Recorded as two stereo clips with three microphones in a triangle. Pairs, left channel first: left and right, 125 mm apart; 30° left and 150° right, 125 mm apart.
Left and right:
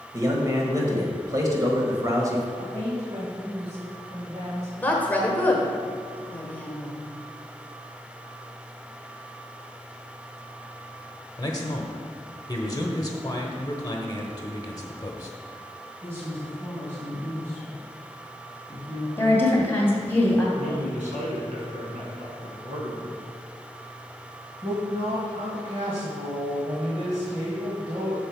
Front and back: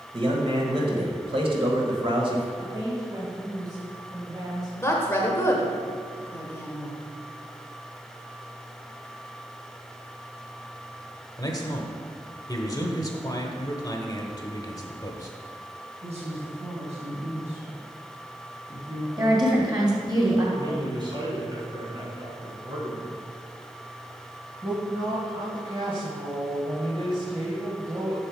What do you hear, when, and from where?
0.1 s a man speaking: 140° right, 1.6 m
2.6 s a woman speaking: 95° right, 1.9 m
4.8 s a woman speaking: 40° left, 1.3 m
11.4 s a man speaking: 60° left, 1.0 m
16.0 s a woman speaking: 160° right, 2.5 m
19.2 s a woman speaking: 160° left, 2 m
20.6 s a man speaking: 100° right, 3 m
24.6 s a woman speaking: 115° right, 1.5 m